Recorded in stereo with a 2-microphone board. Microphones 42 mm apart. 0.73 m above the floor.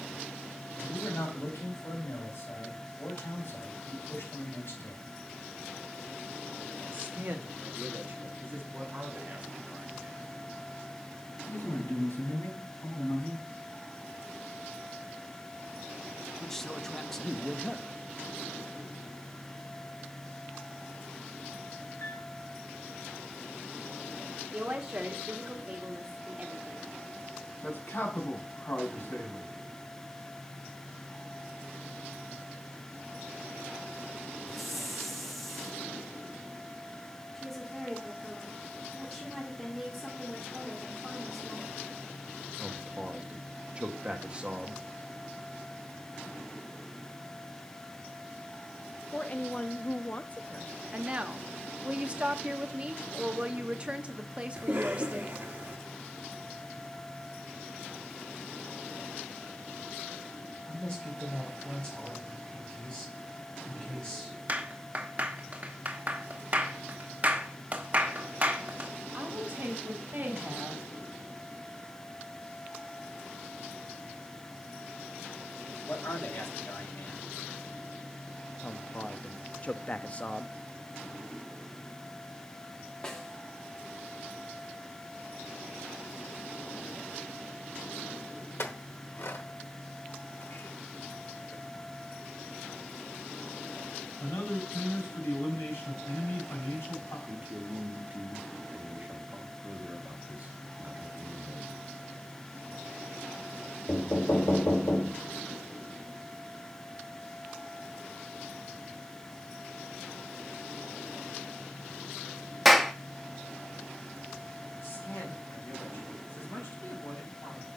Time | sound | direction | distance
0.7 | a man speaking | 80° left | 4.5 m
6.9 | a man speaking | 60° right (ahead or behind) | 1.0 m
8.7 | a man speaking | 40° right (ahead or behind) | 1.8 m
11.5 | a man speaking | 65° left (ahead or behind) | 5 m
16.4 | a man speaking | 10° left (ahead or behind) | 0.6 m
22.0 | a piano | 75° left (ahead or behind) | 4.5 m
24.5 | a woman speaking | 25° right (ahead or behind) | 1.1 m
27.6 | a man speaking | 55° left (ahead or behind) | 4.5 m
34.5 | a hiss | centre (ahead or behind) | 1.1 m
37.4 | a woman speaking | 5° left (ahead or behind) | 2.0 m
42.6 | a man speaking | 25° right (ahead or behind) | 1.2 m
49.1 | a woman speaking | 35° left (ahead or behind) | 0.8 m
50.9 | a woman speaking | 30° right (ahead or behind) | 1.0 m
54.6 | a cough | 45° right (ahead or behind) | 1.3 m
60.6 | a woman speaking | 15° left (ahead or behind) | 3 m
64.5 | a clap | 35° right (ahead or behind) | 1.1 m
69.1 | a woman speaking | 40° right (ahead or behind) | 1.8 m
75.9 | a man speaking | 55° left (ahead or behind) | 1.9 m
78.6 | a man speaking | 30° left (ahead or behind) | 0.6 m
83.0 | a snare drum | 15° left (ahead or behind) | 1.8 m
88.6 | a clink | 70° left (ahead or behind) | 1.2 m
94.2 | a man speaking | 75° left (ahead or behind) | 5 m
97.3 | a man speaking | 40° right (ahead or behind) | 1.3 m
103.9 | knocking | 75° left (ahead or behind) | 2.5 m
112.7 | a clap | 5° left (ahead or behind) | 0.7 m
114.8 | a man speaking | 60° left (ahead or behind) | 5 m